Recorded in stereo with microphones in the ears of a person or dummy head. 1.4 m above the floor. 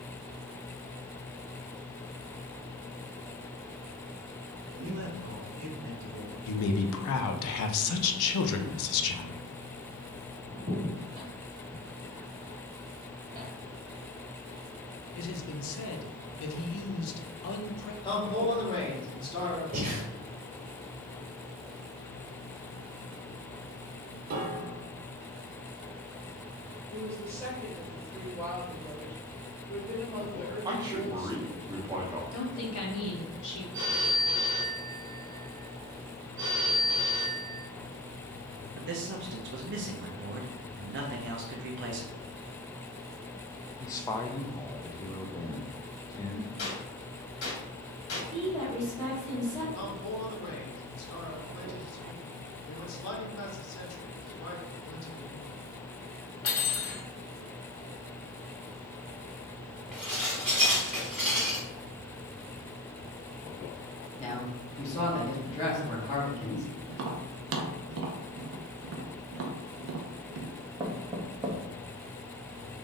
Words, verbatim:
You may be proud to have such children, Missus Chapman. It has been said that he used unpre- Come, pull on the reins and start. He was the second of the three Wilder brothers who had been among the early I should worry, replied Hal. Don't think I mean she. This substance was missing, my lord. Nothing else could replace it. He spied in the hall that he wrote in. He that respects himself. Come, pull on the reins and start our pledges to you. We must slide past the century, right into the Now, you saw that his dress were Harlequins.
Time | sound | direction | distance
4.7 | a man speaking | 70° right (ahead or behind) | 1.1 m
6.5 | a woman speaking | 75° left (ahead or behind) | 0.6 m
10.5 | a crack | 30° right (ahead or behind) | 1.5 m
15.2 | a man speaking | 75° left (ahead or behind) | 0.7 m
18.0 | a man speaking | 30° left (ahead or behind) | 1.5 m
19.7 | breathing | 45° right (ahead or behind) | 1.2 m
24.3 | a piano | 45° right (ahead or behind) | 0.6 m
26.9 | a woman speaking | 10° left (ahead or behind) | 1.2 m
30.6 | a man speaking | 25° right (ahead or behind) | 0.9 m
32.3 | a woman speaking | 70° left (ahead or behind) | 1.1 m
33.7 | a phone ringing | 15° right (ahead or behind) | 0.7 m
38.7 | a man speaking | 50° right (ahead or behind) | 0.6 m
43.8 | a man speaking | 20° left (ahead or behind) | 0.5 m
46.6 | a gunshot | 60° left (ahead or behind) | 1.9 m
48.3 | a woman speaking | 15° right (ahead or behind) | 1.0 m
49.7 | a man speaking | 85° left | 1.3 m
56.4 | cutlery clinking | 60° left (ahead or behind) | 2.0 m
59.9 | dishes clattering | centre (ahead or behind) | 1.7 m
64.2 | a man speaking | 40° left (ahead or behind) | 1.4 m
66.9 | tapping | 55° right (ahead or behind) | 0.6 m
70.8 | knocking | 20° right (ahead or behind) | 0.6 m